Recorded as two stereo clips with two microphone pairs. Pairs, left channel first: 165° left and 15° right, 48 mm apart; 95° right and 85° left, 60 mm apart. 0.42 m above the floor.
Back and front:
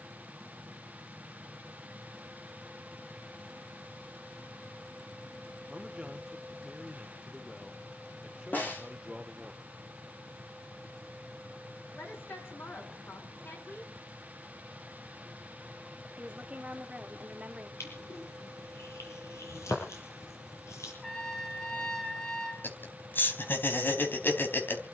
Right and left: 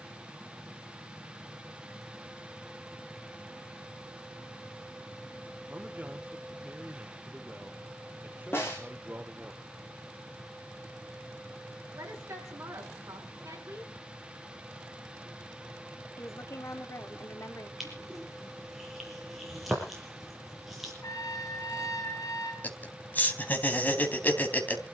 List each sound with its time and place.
5.7 s a man speaking: 50° left, 1.3 m
8.5 s a snare drum: 150° right, 4.5 m
11.9 s a woman speaking: 125° left, 5.5 m
16.2 s a woman speaking: 75° right, 2.5 m
17.8 s crushing: 170° left, 7 m
21.0 s a trumpet: 120° right, 4 m
22.6 s laughter: 155° right, 3 m